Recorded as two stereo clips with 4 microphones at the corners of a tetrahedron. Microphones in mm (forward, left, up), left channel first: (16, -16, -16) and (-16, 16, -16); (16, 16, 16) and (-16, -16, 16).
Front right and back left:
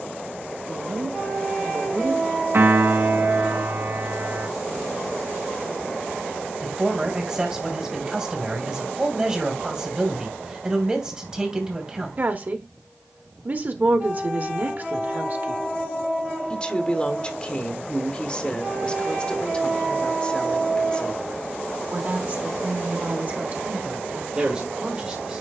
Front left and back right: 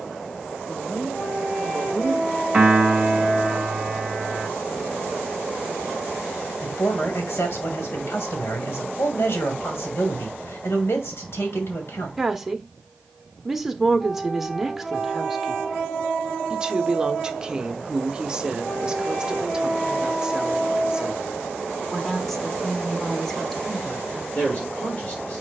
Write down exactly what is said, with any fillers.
Informer accepts what has been customary as a full measure of possibility and omits to take into account. Cassie, Missus Morganson is an excellent housekeeper. He too belonged to Keene, who, he said, was constantly talking about selling and selling. Well, that's the thing we've always got to think of. There is a consciousness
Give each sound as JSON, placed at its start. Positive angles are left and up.
{"t": 0.7, "sound": "a woman speaking", "azimuth_deg": 110, "distance_m": 2.5}
{"t": 2.5, "sound": "a piano", "azimuth_deg": 145, "distance_m": 2.0}
{"t": 6.6, "sound": "a man speaking", "azimuth_deg": 65, "distance_m": 2.5}
{"t": 12.2, "sound": "a woman speaking", "azimuth_deg": 145, "distance_m": 1.0}
{"t": 16.5, "sound": "a woman speaking", "azimuth_deg": -80, "distance_m": 0.9}
{"t": 21.9, "sound": "a woman speaking", "azimuth_deg": 125, "distance_m": 1.2}
{"t": 24.3, "sound": "a man speaking", "azimuth_deg": 85, "distance_m": 1.8}